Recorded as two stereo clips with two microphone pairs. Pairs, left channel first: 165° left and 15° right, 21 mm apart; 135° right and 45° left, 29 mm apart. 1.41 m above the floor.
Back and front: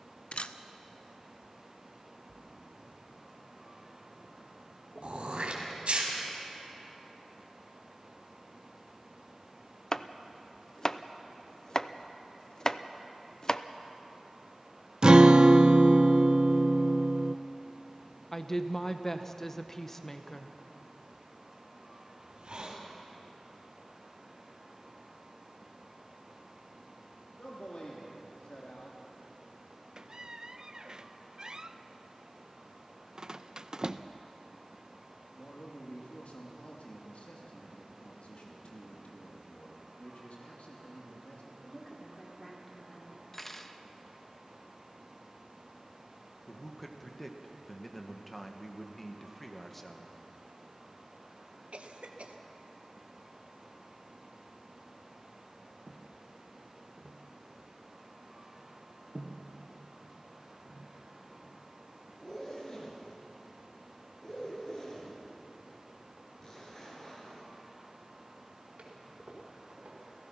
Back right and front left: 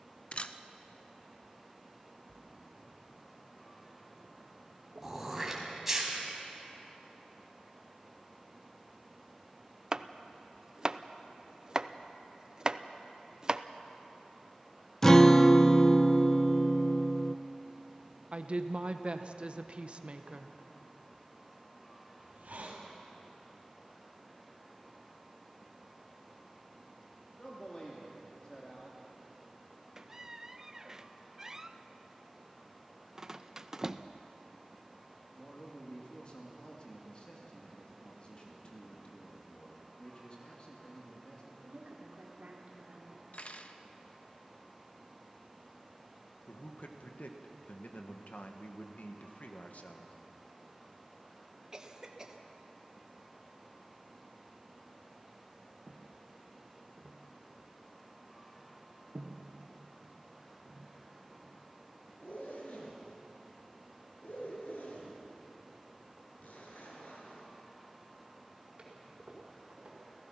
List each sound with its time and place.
0.3 s a camera shutter: 175° right, 0.6 m
2.3 s a splash: 115° left, 1.6 m
5.0 s throat clearing: 30° right, 3.5 m
9.9 s chopping: 110° left, 0.5 m
15.0 s a guitar: 55° right, 0.6 m
18.3 s a woman speaking: 95° left, 1.1 m
22.2 s a hiss: 30° left, 4 m
27.4 s a man speaking: 170° left, 2 m
30.0 s a squeak: 10° right, 0.6 m
35.4 s a man speaking: 175° left, 2.5 m
41.6 s a woman speaking: 80° left, 3.5 m
43.3 s cutlery clinking: 115° right, 0.8 m
46.5 s a man speaking: 110° right, 1.6 m
51.7 s a cough: 20° right, 1.1 m
55.9 s footsteps: 15° right, 3 m; by 61.5 s 90° left, 6.5 m
62.2 s a zipper: 130° right, 4.5 m
68.8 s a toilet flushing: 5° right, 5 m